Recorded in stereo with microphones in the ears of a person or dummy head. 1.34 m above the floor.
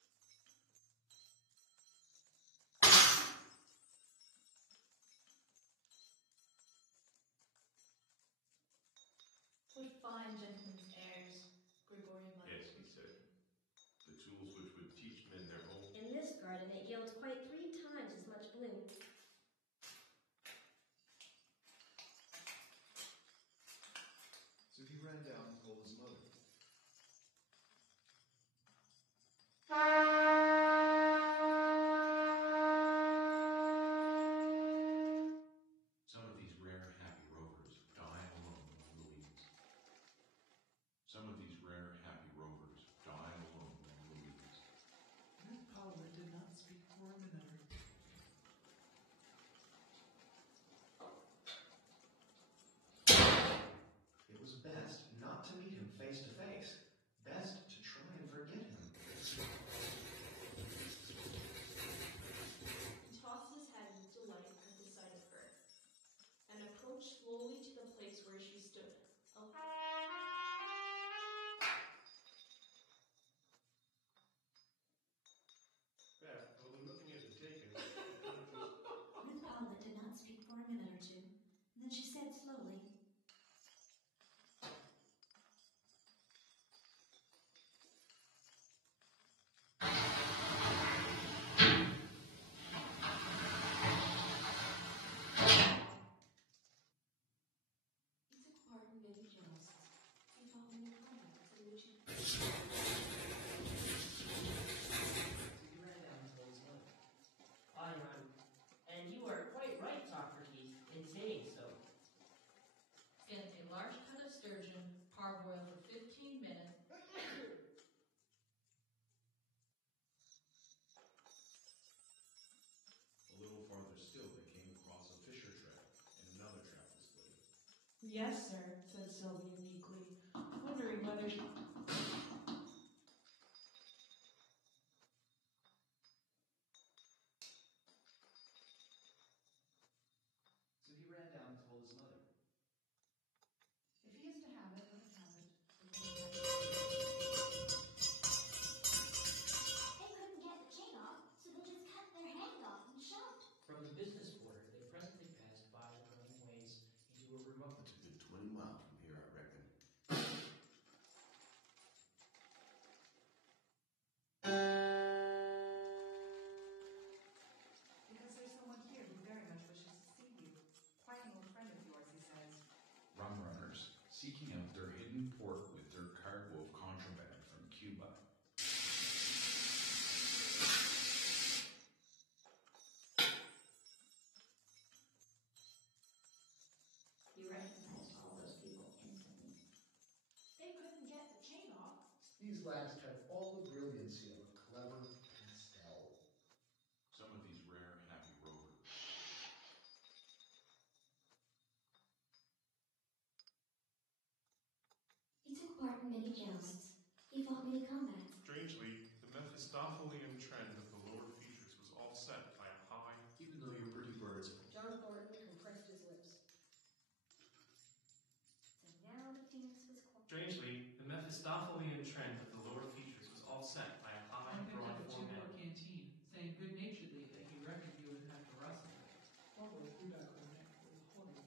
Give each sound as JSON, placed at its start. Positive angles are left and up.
{"t": 2.8, "sound": "breaking glass", "side_deg": 10, "distance_m": 0.7}
{"t": 9.8, "sound": "a woman speaking", "side_deg": -20, "distance_m": 0.9}
{"t": 12.4, "sound": "a man speaking", "side_deg": 75, "distance_m": 0.6}
{"t": 15.9, "sound": "a woman speaking", "side_deg": 65, "distance_m": 0.7}
{"t": 18.9, "sound": "a crack", "side_deg": -10, "distance_m": 0.5}
{"t": 24.7, "sound": "a man speaking", "side_deg": 50, "distance_m": 0.6}
{"t": 29.7, "sound": "a trumpet", "side_deg": -20, "distance_m": 1.1}
{"t": 36.1, "sound": "a man speaking", "side_deg": 65, "distance_m": 0.9}
{"t": 41.1, "sound": "a man speaking", "side_deg": -25, "distance_m": 0.6}
{"t": 45.4, "sound": "a woman speaking", "side_deg": 60, "distance_m": 0.6}
{"t": 47.7, "sound": "a door slam", "side_deg": 30, "distance_m": 1.4}
{"t": 54.3, "sound": "a man speaking", "side_deg": 20, "distance_m": 1.2}
{"t": 58.9, "sound": "writing", "side_deg": 15, "distance_m": 0.7}
{"t": 63.0, "sound": "a woman speaking", "side_deg": 20, "distance_m": 0.7}
{"t": 69.5, "sound": "a trumpet", "side_deg": 60, "distance_m": 0.6}
{"t": 71.6, "sound": "a clap", "side_deg": 15, "distance_m": 0.7}
{"t": 76.2, "sound": "a man speaking", "side_deg": -10, "distance_m": 0.6}
{"t": 77.7, "sound": "a giggle", "side_deg": -20, "distance_m": 0.7}
{"t": 79.2, "sound": "a woman speaking", "side_deg": 85, "distance_m": 0.8}
{"t": 84.6, "sound": "a microwave", "side_deg": 35, "distance_m": 0.7}
{"t": 89.8, "sound": "a sliding door", "side_deg": 45, "distance_m": 1.6}
{"t": 95.6, "sound": "a snare drum", "side_deg": -45, "distance_m": 0.7}
{"t": 98.3, "sound": "a woman speaking", "side_deg": 40, "distance_m": 1.1}
{"t": 102.1, "sound": "writing", "side_deg": 40, "distance_m": 1.3}
{"t": 105.5, "sound": "a man speaking", "side_deg": -45, "distance_m": 0.8}
{"t": 107.7, "sound": "a man speaking", "side_deg": 25, "distance_m": 1.4}
{"t": 113.2, "sound": "a woman speaking", "side_deg": 70, "distance_m": 1.2}
{"t": 116.9, "sound": "a sneeze", "side_deg": 10, "distance_m": 1.0}
{"t": 123.3, "sound": "a man speaking", "side_deg": 70, "distance_m": 0.5}
{"t": 128.0, "sound": "a woman speaking", "side_deg": 35, "distance_m": 0.7}
{"t": 130.3, "sound": "tapping", "side_deg": 65, "distance_m": 0.8}
{"t": 131.9, "sound": "a snare drum", "side_deg": 70, "distance_m": 1.0}
{"t": 137.4, "sound": "a finger snap", "side_deg": -80, "distance_m": 0.7}
{"t": 140.8, "sound": "a man speaking", "side_deg": 30, "distance_m": 1.4}
{"t": 144.0, "sound": "a woman speaking", "side_deg": -5, "distance_m": 1.1}
{"t": 145.9, "sound": "tapping", "side_deg": -5, "distance_m": 1.2}
{"t": 150.0, "sound": "a woman speaking", "side_deg": 35, "distance_m": 1.4}
{"t": 153.7, "sound": "a man speaking", "side_deg": -45, "distance_m": 0.8}
{"t": 157.8, "sound": "a man speaking", "side_deg": 70, "distance_m": 0.5}
{"t": 160.1, "sound": "a snare drum", "side_deg": 20, "distance_m": 1.0}
{"t": 164.4, "sound": "a guitar", "side_deg": 45, "distance_m": 1.5}
{"t": 168.1, "sound": "a woman speaking", "side_deg": 15, "distance_m": 1.2}
{"t": 173.1, "sound": "a man speaking", "side_deg": -35, "distance_m": 0.5}
{"t": 178.6, "sound": "frying", "side_deg": 60, "distance_m": 0.6}
{"t": 180.6, "sound": "breaking glass", "side_deg": 40, "distance_m": 0.8}
{"t": 183.2, "sound": "breaking glass", "side_deg": 5, "distance_m": 0.6}
{"t": 187.3, "sound": "a woman speaking", "side_deg": 40, "distance_m": 1.3}
{"t": 190.6, "sound": "a woman speaking", "side_deg": 80, "distance_m": 1.3}
{"t": 192.4, "sound": "a man speaking", "side_deg": 25, "distance_m": 1.2}
{"t": 197.1, "sound": "a man speaking", "side_deg": -25, "distance_m": 0.7}
{"t": 198.8, "sound": "a camera shutter", "side_deg": 0, "distance_m": 0.6}
{"t": 205.4, "sound": "a woman speaking", "side_deg": 30, "distance_m": 1.2}
{"t": 208.4, "sound": "a man speaking", "side_deg": -80, "distance_m": 0.6}
{"t": 213.4, "sound": "a man speaking", "side_deg": 25, "distance_m": 0.6}
{"t": 214.7, "sound": "a woman speaking", "side_deg": -25, "distance_m": 0.5}
{"t": 218.8, "sound": "a woman speaking", "side_deg": -20, "distance_m": 0.6}
{"t": 220.3, "sound": "a man speaking", "side_deg": 80, "distance_m": 0.8}
{"t": 224.4, "sound": "a woman speaking", "side_deg": 50, "distance_m": 1.2}
{"t": 229.6, "sound": "a woman speaking", "side_deg": 65, "distance_m": 1.0}